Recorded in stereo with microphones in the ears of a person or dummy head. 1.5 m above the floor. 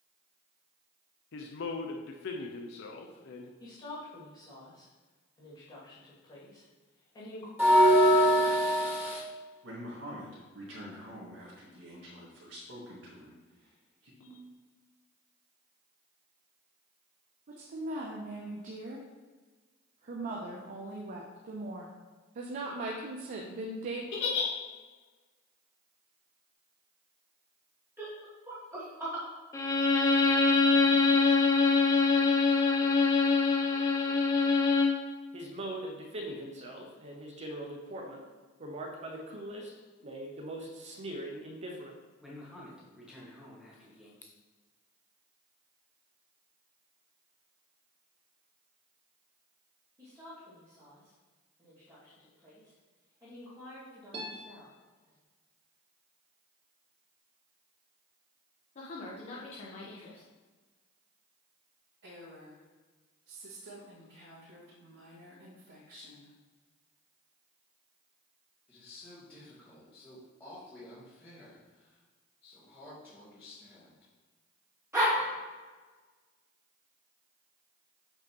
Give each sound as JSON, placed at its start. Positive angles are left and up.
{"t": 1.3, "sound": "a man speaking", "side_deg": 70, "distance_m": 0.9}
{"t": 3.6, "sound": "a woman speaking", "side_deg": 20, "distance_m": 2.5}
{"t": 7.6, "sound": "a bell", "side_deg": 5, "distance_m": 1.7}
{"t": 9.6, "sound": "a man speaking", "side_deg": -85, "distance_m": 2.0}
{"t": 14.2, "sound": "a ringtone", "side_deg": 65, "distance_m": 2.0}
{"t": 17.5, "sound": "a woman speaking", "side_deg": -45, "distance_m": 0.6}
{"t": 22.4, "sound": "a woman speaking", "side_deg": -45, "distance_m": 0.6}
{"t": 24.1, "sound": "a giggle", "side_deg": 85, "distance_m": 1.6}
{"t": 28.0, "sound": "laughter", "side_deg": -20, "distance_m": 3.0}
{"t": 29.5, "sound": "a violin", "side_deg": 15, "distance_m": 0.8}
{"t": 35.3, "sound": "a man speaking", "side_deg": -40, "distance_m": 1.1}
{"t": 42.2, "sound": "a man speaking", "side_deg": -10, "distance_m": 1.9}
{"t": 44.2, "sound": "scissors", "side_deg": 15, "distance_m": 0.5}
{"t": 50.0, "sound": "a woman speaking", "side_deg": -25, "distance_m": 2.5}
{"t": 54.1, "sound": "a guitar", "side_deg": -25, "distance_m": 2.0}
{"t": 58.8, "sound": "a woman speaking", "side_deg": 40, "distance_m": 1.2}
{"t": 62.0, "sound": "a woman speaking", "side_deg": -80, "distance_m": 2.5}
{"t": 68.7, "sound": "a man speaking", "side_deg": 30, "distance_m": 2.5}
{"t": 74.9, "sound": "a dog barking", "side_deg": -20, "distance_m": 2.5}